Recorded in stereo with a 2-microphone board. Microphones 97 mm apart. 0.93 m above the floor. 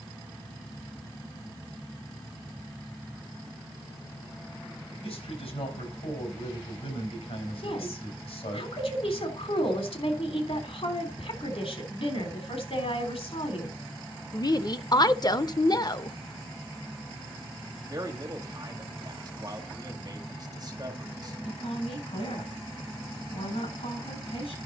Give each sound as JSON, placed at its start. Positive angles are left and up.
{"t": 5.0, "sound": "a man speaking", "side_deg": 85, "distance_m": 4.0}
{"t": 7.6, "sound": "a woman speaking", "side_deg": 80, "distance_m": 3.0}
{"t": 14.3, "sound": "a woman speaking", "side_deg": 45, "distance_m": 0.7}
{"t": 17.9, "sound": "a man speaking", "side_deg": -45, "distance_m": 1.9}
{"t": 21.4, "sound": "a woman speaking", "side_deg": 80, "distance_m": 8.0}